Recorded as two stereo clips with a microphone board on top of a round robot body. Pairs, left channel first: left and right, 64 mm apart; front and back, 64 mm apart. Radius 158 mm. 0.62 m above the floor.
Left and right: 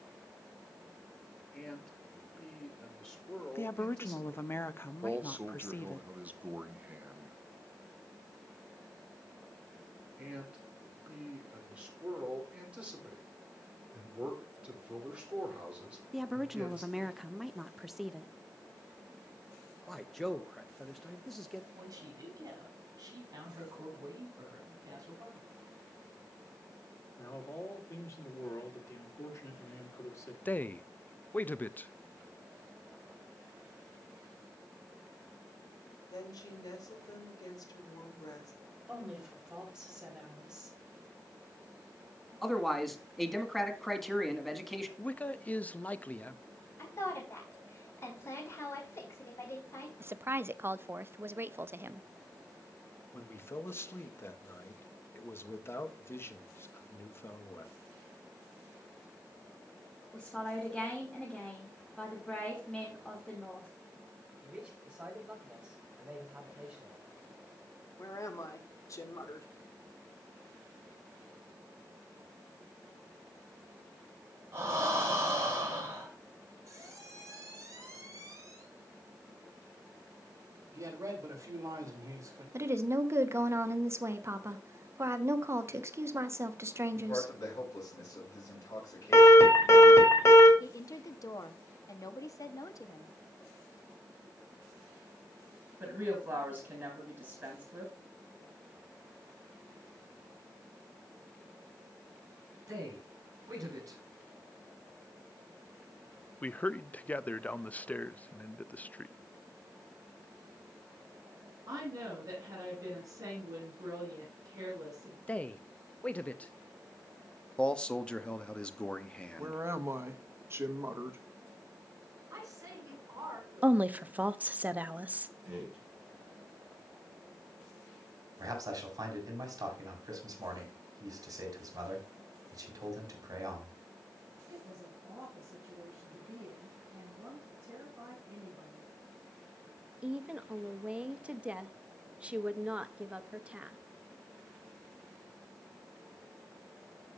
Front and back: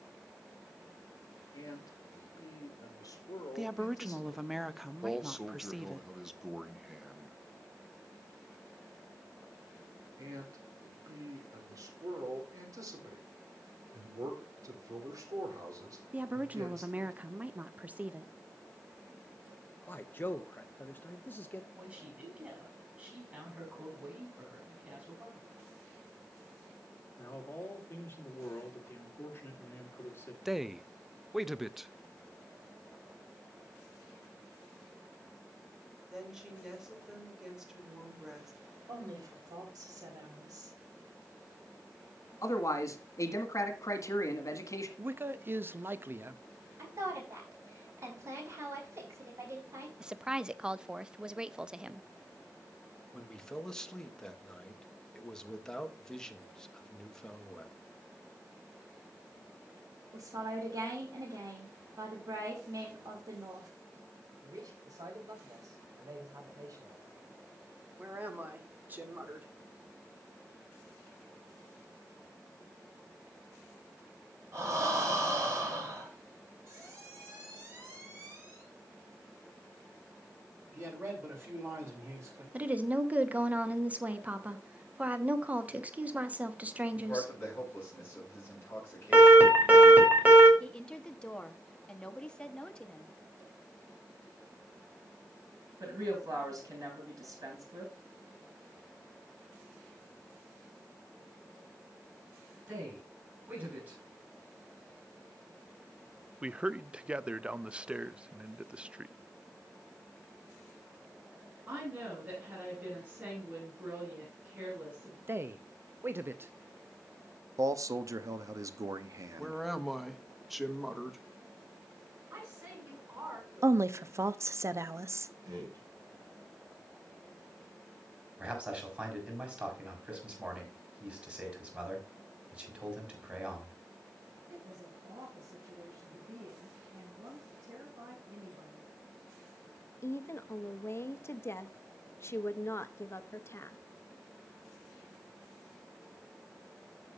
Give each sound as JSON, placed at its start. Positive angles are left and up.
{"t": 1.5, "sound": "a man speaking", "azimuth_deg": 25, "distance_m": 1.7}
{"t": 3.5, "sound": "a woman speaking", "azimuth_deg": 100, "distance_m": 0.8}
{"t": 5.0, "sound": "a man speaking", "azimuth_deg": -110, "distance_m": 1.0}
{"t": 10.2, "sound": "a man speaking", "azimuth_deg": -160, "distance_m": 3.5}
{"t": 16.1, "sound": "a woman speaking", "azimuth_deg": -170, "distance_m": 0.7}
{"t": 19.9, "sound": "a man speaking", "azimuth_deg": 5, "distance_m": 0.8}
{"t": 21.7, "sound": "a man speaking", "azimuth_deg": -110, "distance_m": 4.0}
{"t": 27.2, "sound": "a man speaking", "azimuth_deg": 50, "distance_m": 2.5}
{"t": 30.4, "sound": "a man speaking", "azimuth_deg": 100, "distance_m": 0.6}
{"t": 36.1, "sound": "a woman speaking", "azimuth_deg": 100, "distance_m": 3.0}
{"t": 38.9, "sound": "a woman speaking", "azimuth_deg": -170, "distance_m": 4.5}
{"t": 42.4, "sound": "a man speaking", "azimuth_deg": 5, "distance_m": 1.9}
{"t": 45.0, "sound": "a man speaking", "azimuth_deg": 145, "distance_m": 0.8}
{"t": 46.8, "sound": "a woman speaking", "azimuth_deg": 135, "distance_m": 3.5}
{"t": 50.0, "sound": "a woman speaking", "azimuth_deg": -110, "distance_m": 0.7}
{"t": 53.1, "sound": "a man speaking", "azimuth_deg": 75, "distance_m": 1.4}
{"t": 60.1, "sound": "a woman speaking", "azimuth_deg": 170, "distance_m": 2.5}
{"t": 64.4, "sound": "a man speaking", "azimuth_deg": -160, "distance_m": 4.0}
{"t": 68.0, "sound": "a woman speaking", "azimuth_deg": 120, "distance_m": 2.0}
{"t": 74.5, "sound": "breathing", "azimuth_deg": -140, "distance_m": 4.0}
{"t": 76.7, "sound": "a squeak", "azimuth_deg": -130, "distance_m": 4.5}
{"t": 80.7, "sound": "a man speaking", "azimuth_deg": -130, "distance_m": 3.5}
{"t": 82.5, "sound": "a woman speaking", "azimuth_deg": -120, "distance_m": 1.2}
{"t": 86.9, "sound": "a man speaking", "azimuth_deg": 65, "distance_m": 5.5}
{"t": 89.1, "sound": "an alarm", "azimuth_deg": 120, "distance_m": 3.0}
{"t": 90.6, "sound": "a woman speaking", "azimuth_deg": 75, "distance_m": 1.2}
{"t": 95.8, "sound": "a woman speaking", "azimuth_deg": -150, "distance_m": 8.0}
{"t": 102.7, "sound": "a man speaking", "azimuth_deg": -120, "distance_m": 6.0}
{"t": 106.4, "sound": "a man speaking", "azimuth_deg": 130, "distance_m": 0.5}
{"t": 111.7, "sound": "a woman speaking", "azimuth_deg": -120, "distance_m": 7.0}
{"t": 115.3, "sound": "a man speaking", "azimuth_deg": 150, "distance_m": 0.7}
{"t": 117.6, "sound": "a man speaking", "azimuth_deg": 165, "distance_m": 1.0}
{"t": 119.4, "sound": "a woman speaking", "azimuth_deg": -95, "distance_m": 1.3}
{"t": 122.3, "sound": "a woman speaking", "azimuth_deg": -130, "distance_m": 7.0}
{"t": 123.6, "sound": "a woman speaking", "azimuth_deg": -150, "distance_m": 0.8}
{"t": 125.5, "sound": "a man speaking", "azimuth_deg": -160, "distance_m": 5.5}
{"t": 128.4, "sound": "a man speaking", "azimuth_deg": -115, "distance_m": 4.0}
{"t": 134.5, "sound": "a woman speaking", "azimuth_deg": -150, "distance_m": 6.0}
{"t": 140.0, "sound": "a woman speaking", "azimuth_deg": -25, "distance_m": 0.9}